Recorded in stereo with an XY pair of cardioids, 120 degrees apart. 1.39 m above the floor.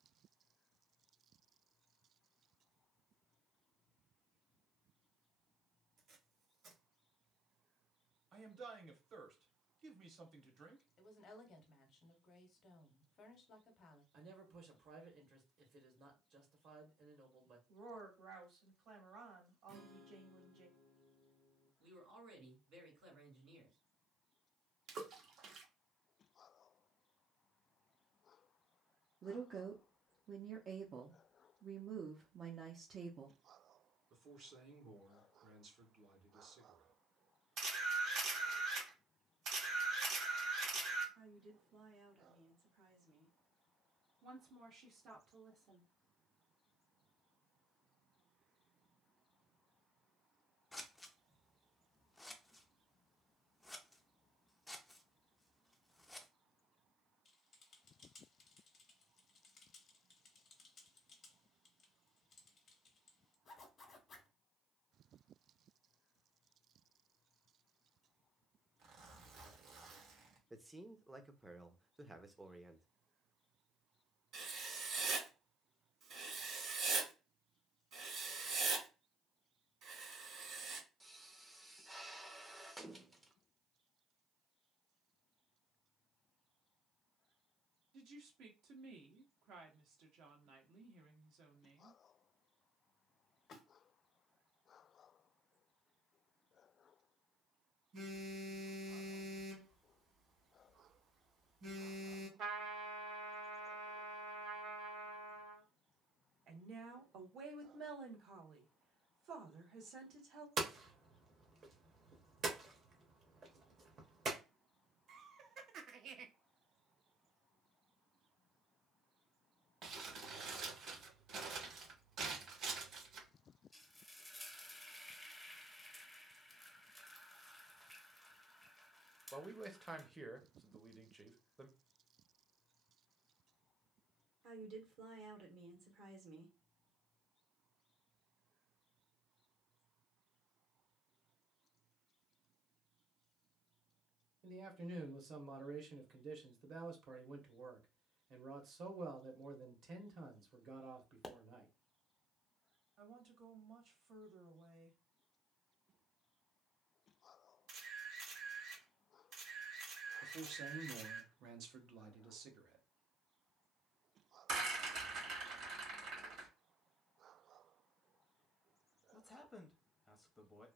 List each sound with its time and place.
6.0 s tape being pulled: 55° right, 1.7 m
8.3 s a man speaking: 45° right, 1.1 m
11.0 s a woman speaking: 55° left, 0.9 m
14.1 s a man speaking: 60° right, 1.3 m
17.7 s a woman speaking: 70° right, 1.8 m
19.7 s a guitar: 45° right, 1.1 m
21.8 s a man speaking: 60° right, 1.9 m
24.9 s a splash: 60° right, 0.9 m
29.2 s a woman speaking: 40° right, 0.5 m
34.1 s a man speaking: 55° right, 1.6 m
37.6 s a camera shutter: 70° right, 1.8 m
41.1 s a woman speaking: 65° right, 1.9 m
44.2 s a woman speaking: 60° right, 1.0 m
50.7 s scissors: 15° left, 0.5 m
57.2 s typing on a keyboard: 50° left, 0.9 m
63.5 s a zipper: 45° left, 0.9 m
68.8 s a zipper: 70° right, 1.3 m
70.5 s a man speaking: 5° right, 0.6 m
74.3 s writing: 60° right, 1.8 m
81.0 s a pop: 5° right, 0.6 m
87.9 s a woman speaking: 70° right, 0.9 m
93.5 s a splash: 65° left, 0.9 m
97.9 s a phone buzzing: 55° right, 1.7 m
102.4 s a trumpet: 70° right, 1.3 m
106.5 s a woman speaking: 65° right, 1.2 m
110.6 s hammering: 40° right, 0.9 m
115.1 s laughter: 55° right, 0.6 m
119.8 s crumpling: 55° right, 1.5 m
123.7 s frying: 10° left, 0.7 m
129.3 s a man speaking: 10° right, 0.7 m
134.4 s a woman speaking: 65° right, 1.2 m
144.4 s a man speaking: 55° right, 1.1 m
151.2 s a pop: 15° left, 0.5 m
153.0 s a woman speaking: 55° right, 1.3 m
157.7 s a camera shutter: 60° right, 1.9 m
160.2 s a man speaking: 70° right, 0.8 m
164.5 s a rattle: 60° right, 1.6 m
169.1 s a man speaking: 20° left, 0.7 m